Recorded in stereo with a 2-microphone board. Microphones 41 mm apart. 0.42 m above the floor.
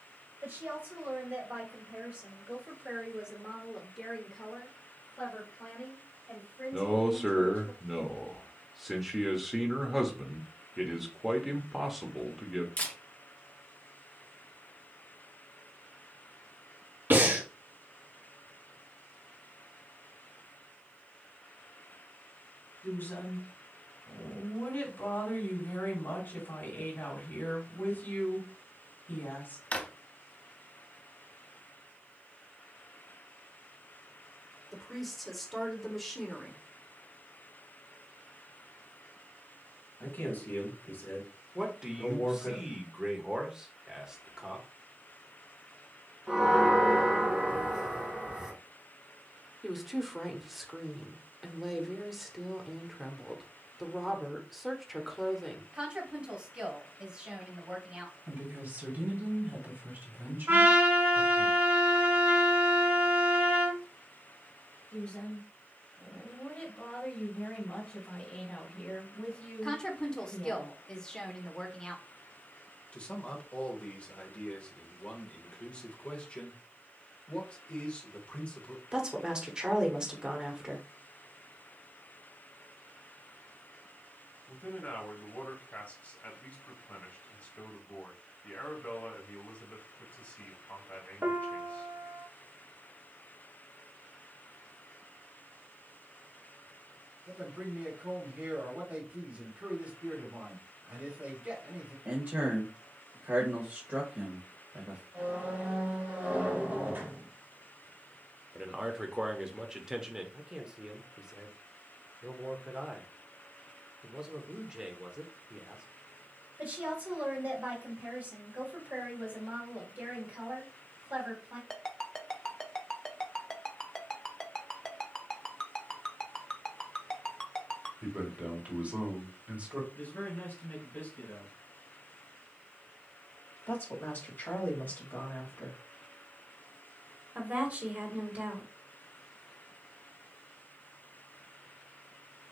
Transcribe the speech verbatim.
But she also learned that by comparison, Gopher Prairie was a model of daring color, clever planning, and frenzy. No, sir, no. Since she has seen her husband, it is quite impossible to get... Susan, would it bother you very much if I ate out here with you? He asked. The priest has started the machinery. I can't see him, he said. What do you no see, Grey Horse? Asked the cop. He was too frightened to scream, and lay very still and trembled. The robber searched her clothing. Contrapuntal skill is shown in the working out. And because Sir Dinadan had the first adventure... Susan, would it bother you very much if I ate out here with you? Contrapuntal skill yeah. is shown in the working out. To sum up all these ideas in one inclusive question, what is the principle? That's what Master Charlie must have gone after. Within an hour, the water casks at least replenished and stowed aboard, the Arabella and the Elizabeth put to sea upon that angry chase. Let them bring me a comb here or what they please and curry this beard of mine, and if they get anything... In turn, the Cardinal struck him like a... But an art requiring as much attention in... I can't see him, he said. No more could I. It wasn't a blue jay, was it? He asked. But she also learned that by comparison, Gopher Prairie was a model of daring color, clever plan... He bent down to his own and struck... It is very nice to make a biscuit of. That's what Master Charlie must have gone after. Of that she had no doubt.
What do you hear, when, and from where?
0.4 s a woman speaking: 65° right (ahead or behind), 2.5 m; by 7.7 s 70° left (ahead or behind), 2.5 m
6.7 s a man speaking: 5° right (ahead or behind), 0.8 m
12.8 s a camera shutter: 40° left (ahead or behind), 1.6 m
17.1 s breathing: 75° right (ahead or behind), 2.5 m
22.8 s a woman speaking: 60° left (ahead or behind), 3 m
29.7 s a drawer: 35° left (ahead or behind), 0.6 m
34.7 s a woman speaking: centre (ahead or behind), 1.5 m
40.0 s a man speaking: 75° left (ahead or behind), 2.5 m
41.5 s a man speaking: 15° right (ahead or behind), 1.1 m
46.3 s a bell: 15° right (ahead or behind), 1.4 m
49.6 s a woman speaking: centre (ahead or behind), 0.9 m
55.7 s a woman speaking: 30° right (ahead or behind), 1.7 m
58.3 s a woman speaking: 55° right (ahead or behind), 2.5 m
60.5 s a trumpet: 65° right (ahead or behind), 1.9 m
64.9 s a woman speaking: 30° left (ahead or behind), 2.0 m
69.6 s a woman speaking: 20° left (ahead or behind), 0.8 m
72.9 s a man speaking: 35° left (ahead or behind), 1.3 m
78.9 s a woman speaking: 20° right (ahead or behind), 1.2 m
84.5 s a man speaking: 45° left (ahead or behind), 1.8 m
91.2 s a piano: 55° right (ahead or behind), 0.6 m
97.3 s a man speaking: 45° right (ahead or behind), 2.5 m
102.0 s a man speaking: 50° right (ahead or behind), 1.3 m
105.1 s a squeak: 70° right (ahead or behind), 3 m
108.5 s a man speaking: 15° right (ahead or behind), 0.8 m
110.3 s a man speaking: 20° right (ahead or behind), 0.8 m
116.6 s a woman speaking: 50° right (ahead or behind), 2.0 m
121.7 s a ringtone: 15° left (ahead or behind), 0.6 m
128.0 s a man speaking: 40° right (ahead or behind), 2 m
129.9 s a man speaking: 55° left (ahead or behind), 2.5 m
133.7 s a woman speaking: 60° left (ahead or behind), 1.9 m
137.3 s a woman speaking: 40° right (ahead or behind), 1.9 m